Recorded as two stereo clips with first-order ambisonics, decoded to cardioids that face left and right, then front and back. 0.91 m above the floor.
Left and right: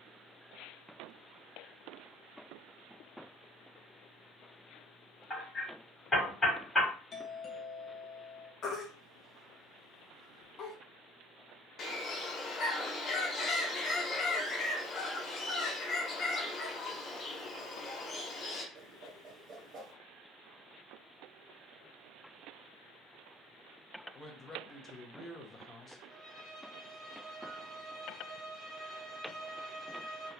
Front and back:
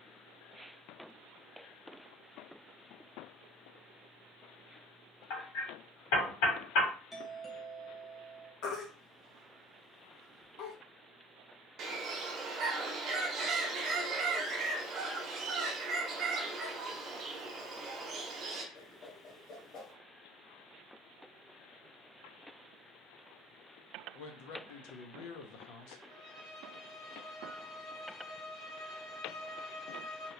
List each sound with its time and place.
5.3 s hammering: 5° left, 1.7 m
7.1 s a doorbell: 75° left, 0.7 m
8.6 s a baby crying: 35° left, 0.8 m
11.8 s a bird: 140° left, 0.8 m
18.8 s a whoosh: 45° right, 1.1 m
24.1 s a man speaking: 15° left, 0.7 m
26.1 s a violin: 25° right, 1.7 m